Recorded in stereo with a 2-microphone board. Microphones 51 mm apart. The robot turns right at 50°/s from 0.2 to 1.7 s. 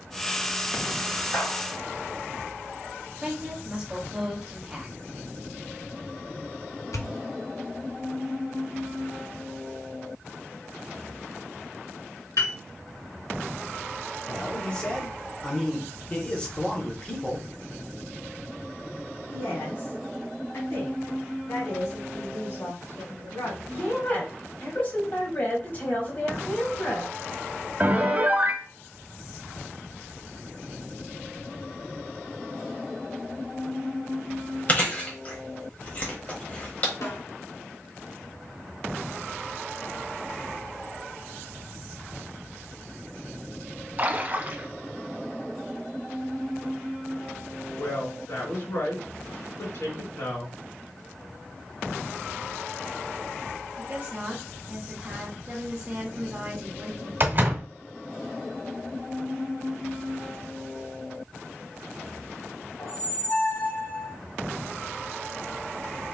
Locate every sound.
1.3 s a gunshot: 50° left (ahead or behind), 2.5 m; by 1.7 s 65° left (ahead or behind), 2.5 m
3.2 s a woman speaking: 15° right (ahead or behind), 1.2 m
6.9 s a pop: 80° left, 0.6 m
12.4 s a piano: 65° left (ahead or behind), 2 m
14.3 s a man speaking: 20° left (ahead or behind), 1.0 m
19.2 s a woman speaking: 60° left (ahead or behind), 2.5 m
23.7 s a woman speaking: 40° left (ahead or behind), 1.5 m
27.8 s a piano: 30° right (ahead or behind), 0.6 m
34.7 s chewing: 30° left (ahead or behind), 1.1 m
37.0 s a snare drum: 70° left (ahead or behind), 1.4 m
44.0 s a splash: 35° right (ahead or behind), 0.6 m
47.8 s a woman speaking: 65° left (ahead or behind), 3 m
53.8 s a woman speaking: 30° right (ahead or behind), 1.2 m
57.2 s a door slam: 40° right (ahead or behind), 1.3 m
62.8 s a squeak: 50° left (ahead or behind), 1.7 m